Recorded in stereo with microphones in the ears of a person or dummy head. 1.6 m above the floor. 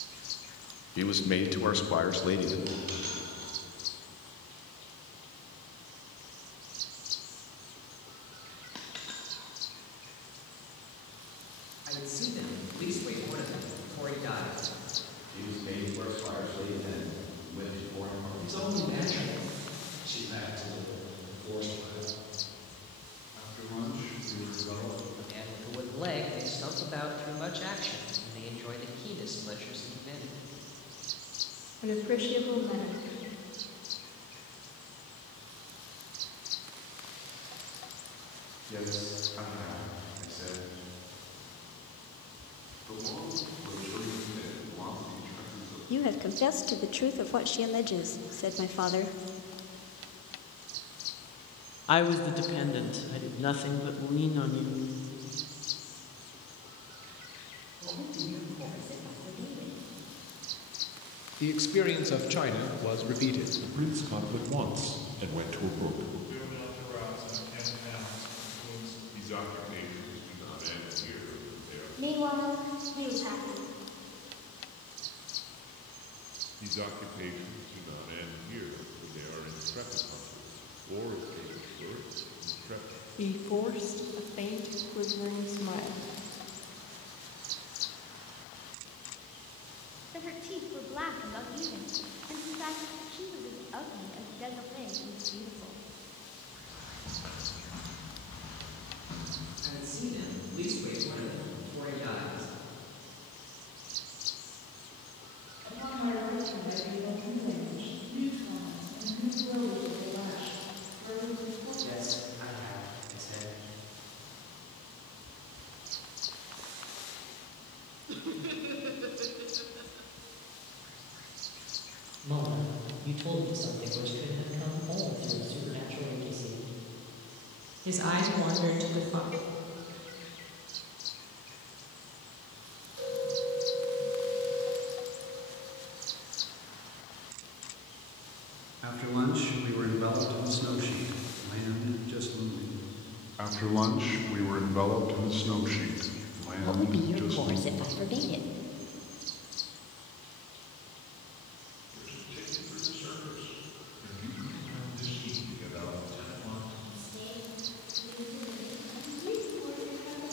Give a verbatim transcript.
He was made to our squire's lady. I would see them, at least wait one of them, before he died. He was made to our squire's lady then, when he was born. It's only natural. She had to force it. After lunch, we were to go. And with a wooden leg, they stump about through much action, and they enjoy the keenest pleasures of men. An appreciable letter. Yes, I have, I said. The law will show you that while the trespasses of... You have confessed to the truth of what she alleges, said my father. I was the dependent. I did nothing but lean on you. The experience of China was repeated. The prince got but once and went to a brook. These occupations do not end here. Meanwhile, he was happy. These occupations do not end here. They are intrepid hunters, or escaped birds, intrepid. He forced a faint, quivering smile. Her teeth were black and uneven, and in fact, she was as ugly as Desiree was beautiful. I had seen him at least wait one of them before he died. Upon my right hand, I beheld new language, new tongues, and new growers of the lash. Yes, I have, I said. Mama, you told me something which could have come only through supernatural agency. His eyes wandered to the father. After lunch, we were enveloped in the snow sheet, land just moving. After lunch, we were enveloped in the snow sheet, land what would be your just course moving. If I forbade it?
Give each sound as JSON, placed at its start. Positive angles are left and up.
{"t": 1.0, "sound": "a man speaking", "side_deg": 70, "distance_m": 1.0}
{"t": 2.7, "sound": "a dropped coin", "side_deg": -50, "distance_m": 2.5}
{"t": 8.8, "sound": "a dropped coin", "side_deg": 0, "distance_m": 1.0}
{"t": 11.9, "sound": "a man speaking", "side_deg": 65, "distance_m": 2.5}
{"t": 15.3, "sound": "a man speaking", "side_deg": -15, "distance_m": 4.5}
{"t": 18.4, "sound": "a man speaking", "side_deg": -25, "distance_m": 5.0}
{"t": 23.4, "sound": "a man speaking", "side_deg": 40, "distance_m": 2.5}
{"t": 25.2, "sound": "a man speaking", "side_deg": 0, "distance_m": 1.7}
{"t": 31.8, "sound": "a woman speaking", "side_deg": 45, "distance_m": 1.9}
{"t": 38.7, "sound": "a man speaking", "side_deg": 0, "distance_m": 2.5}
{"t": 42.8, "sound": "a man speaking", "side_deg": 0, "distance_m": 4.5}
{"t": 45.9, "sound": "a woman speaking", "side_deg": 80, "distance_m": 0.6}
{"t": 51.9, "sound": "a woman speaking", "side_deg": 30, "distance_m": 0.8}
{"t": 57.8, "sound": "a woman speaking", "side_deg": -15, "distance_m": 3.0}
{"t": 61.4, "sound": "a man speaking", "side_deg": 60, "distance_m": 1.0}
{"t": 63.6, "sound": "a man speaking", "side_deg": -40, "distance_m": 0.9}
{"t": 66.3, "sound": "a man speaking", "side_deg": 35, "distance_m": 5.0}
{"t": 69.1, "sound": "a man speaking", "side_deg": 40, "distance_m": 3.0}
{"t": 72.0, "sound": "a woman speaking", "side_deg": -20, "distance_m": 2.5}
{"t": 76.6, "sound": "a man speaking", "side_deg": -45, "distance_m": 0.8}
{"t": 83.2, "sound": "a woman speaking", "side_deg": 35, "distance_m": 1.1}
{"t": 90.1, "sound": "a woman speaking", "side_deg": -5, "distance_m": 0.9}
{"t": 96.5, "sound": "footsteps", "side_deg": -10, "distance_m": 4.0}
{"t": 99.6, "sound": "a man speaking", "side_deg": -80, "distance_m": 5.0}
{"t": 105.6, "sound": "a woman speaking", "side_deg": -45, "distance_m": 5.5}
{"t": 111.8, "sound": "a man speaking", "side_deg": -90, "distance_m": 4.5}
{"t": 118.1, "sound": "laughter", "side_deg": -70, "distance_m": 1.0}
{"t": 122.2, "sound": "a man speaking", "side_deg": -40, "distance_m": 2.0}
{"t": 127.8, "sound": "a woman speaking", "side_deg": -65, "distance_m": 1.6}
{"t": 129.3, "sound": "a cowbell", "side_deg": -10, "distance_m": 1.2}
{"t": 133.0, "sound": "a phone ringing", "side_deg": -80, "distance_m": 5.0}
{"t": 138.8, "sound": "a man speaking", "side_deg": -60, "distance_m": 1.3}
{"t": 143.4, "sound": "a man speaking", "side_deg": -5, "distance_m": 1.3}
{"t": 146.6, "sound": "a woman speaking", "side_deg": 35, "distance_m": 1.2}
{"t": 151.9, "sound": "a man speaking", "side_deg": 10, "distance_m": 3.5}
{"t": 156.8, "sound": "a woman speaking", "side_deg": -55, "distance_m": 4.0}
{"t": 158.9, "sound": "a woman speaking", "side_deg": 30, "distance_m": 4.0}